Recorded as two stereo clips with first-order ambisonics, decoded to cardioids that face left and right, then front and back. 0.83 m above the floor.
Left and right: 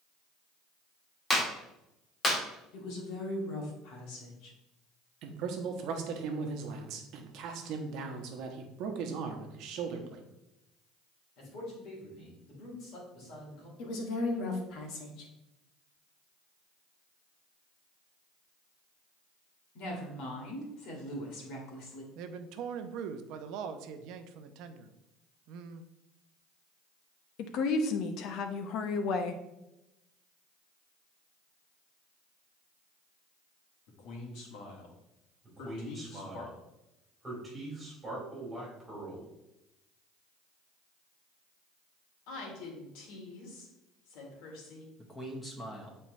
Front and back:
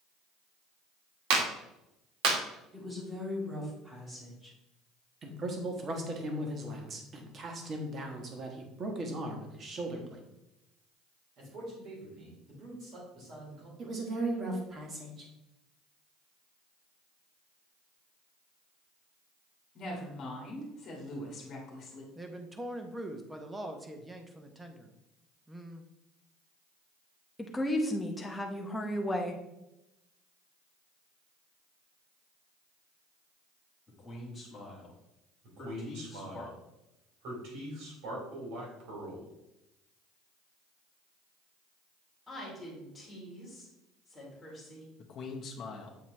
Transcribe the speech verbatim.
It was a very rough passage. And Percival thrust at him with his lance, and cast him down so that he broke his arm and his shoulder blade. As fortune favored me, the brute slept beside the culprit. It was a very rough passage. Never mind, said Lewis recklessly. They had been torn and bruised by the logs he had yanked from the tender. Mm. It grieves me to have you hurry away. The queen smiled. The queen Her smiled. Spar- Her teeth sparkled like pearl. I didn't tease, said Percy. The queen smiled.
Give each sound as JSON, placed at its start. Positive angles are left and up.
{"t": 1.3, "sound": "a clap", "azimuth_deg": 165, "distance_m": 1.2}
{"t": 2.7, "sound": "a woman speaking", "azimuth_deg": 105, "distance_m": 2.0}
{"t": 5.2, "sound": "a man speaking", "azimuth_deg": -120, "distance_m": 1.0}
{"t": 11.4, "sound": "a man speaking", "azimuth_deg": 130, "distance_m": 3.0}
{"t": 13.8, "sound": "a woman speaking", "azimuth_deg": 120, "distance_m": 1.4}
{"t": 19.8, "sound": "a woman speaking", "azimuth_deg": 60, "distance_m": 1.9}
{"t": 22.1, "sound": "a man speaking", "azimuth_deg": -100, "distance_m": 0.6}
{"t": 27.4, "sound": "a woman speaking", "azimuth_deg": 80, "distance_m": 0.7}
{"t": 33.9, "sound": "a man speaking", "azimuth_deg": 75, "distance_m": 1.6}
{"t": 35.4, "sound": "a man speaking", "azimuth_deg": -170, "distance_m": 3.0}
{"t": 42.3, "sound": "a woman speaking", "azimuth_deg": 85, "distance_m": 2.5}
{"t": 45.0, "sound": "a man speaking", "azimuth_deg": 25, "distance_m": 0.8}